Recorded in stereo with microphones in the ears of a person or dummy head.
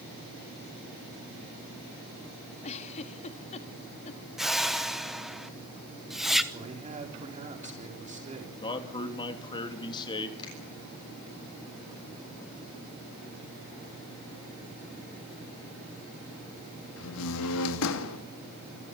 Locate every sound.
2.6 s a giggle: 35° left (ahead or behind), 1.6 m
4.4 s a whoosh: centre (ahead or behind), 0.9 m
6.5 s a man speaking: 40° right (ahead or behind), 4 m
8.6 s a man speaking: 25° left (ahead or behind), 2.5 m
10.4 s a finger snap: 30° left (ahead or behind), 7 m
17.0 s a door slam: 75° left (ahead or behind), 1.9 m